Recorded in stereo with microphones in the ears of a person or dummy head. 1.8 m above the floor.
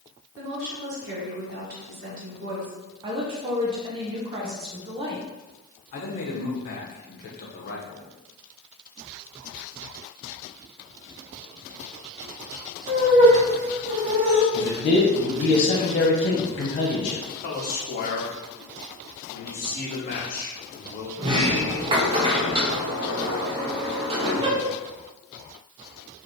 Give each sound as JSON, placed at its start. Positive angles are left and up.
{"t": 0.4, "sound": "a woman speaking", "side_deg": -55, "distance_m": 1.2}
{"t": 3.0, "sound": "a woman speaking", "side_deg": -25, "distance_m": 0.5}
{"t": 5.9, "sound": "a man speaking", "side_deg": 45, "distance_m": 0.9}
{"t": 12.9, "sound": "laughter", "side_deg": -35, "distance_m": 1.1}
{"t": 14.5, "sound": "a man speaking", "side_deg": 60, "distance_m": 0.9}
{"t": 17.4, "sound": "a man speaking", "side_deg": 45, "distance_m": 1.0}
{"t": 21.2, "sound": "a sliding door", "side_deg": -25, "distance_m": 0.7}